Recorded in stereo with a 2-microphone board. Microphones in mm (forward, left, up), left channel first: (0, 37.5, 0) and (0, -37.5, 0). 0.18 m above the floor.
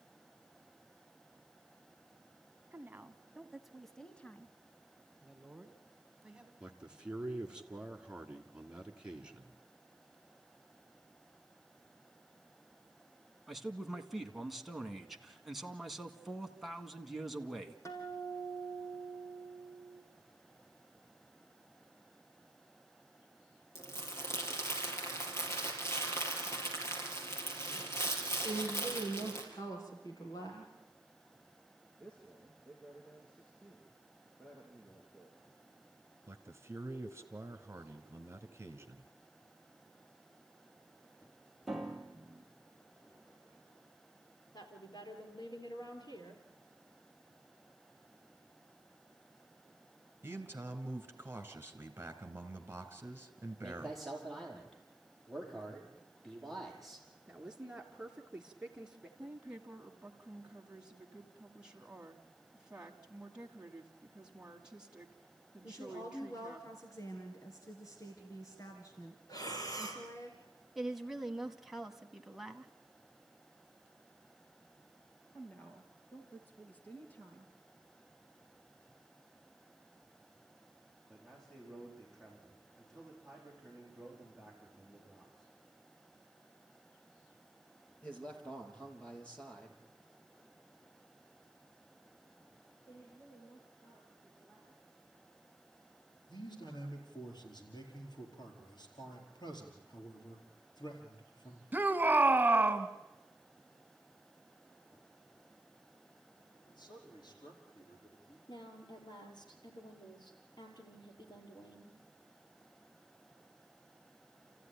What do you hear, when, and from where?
2.7 s a woman speaking: 30° right (ahead or behind), 1.2 m; by 4.5 s 20° left (ahead or behind), 1.1 m
5.2 s a man speaking: 10° right (ahead or behind), 1.7 m
6.6 s a man speaking: 10° right (ahead or behind), 2 m
13.5 s a man speaking: centre (ahead or behind), 1.5 m
17.9 s a guitar: 40° left (ahead or behind), 4 m
23.8 s crumpling: 35° left (ahead or behind), 4.5 m
28.4 s a woman speaking: 50° left (ahead or behind), 6.5 m
32.0 s a man speaking: 15° left (ahead or behind), 3.5 m
36.3 s a man speaking: 35° right (ahead or behind), 1.9 m
41.7 s a piano: centre (ahead or behind), 2.5 m
44.5 s a woman speaking: 65° left (ahead or behind), 4.5 m
50.2 s a man speaking: 25° right (ahead or behind), 2.5 m
53.6 s a man speaking: 5° left (ahead or behind), 6.5 m
57.3 s a woman speaking: 10° right (ahead or behind), 3 m
59.2 s a woman speaking: 15° right (ahead or behind), 1.5 m
65.6 s a woman speaking: 45° left (ahead or behind), 2.5 m
69.3 s breathing: 55° left (ahead or behind), 4 m
70.8 s a woman speaking: 5° right (ahead or behind), 1.4 m
75.3 s a woman speaking: 20° left (ahead or behind), 3.5 m
81.1 s a man speaking: 5° left (ahead or behind), 10 m
88.0 s a man speaking: 15° left (ahead or behind), 4 m
92.8 s a woman speaking: 25° left (ahead or behind), 8 m
96.3 s a man speaking: 65° left (ahead or behind), 4.5 m
101.7 s a shout: 25° right (ahead or behind), 1.5 m
106.7 s a man speaking: 65° left (ahead or behind), 6 m
108.5 s a woman speaking: 65° left (ahead or behind), 5.5 m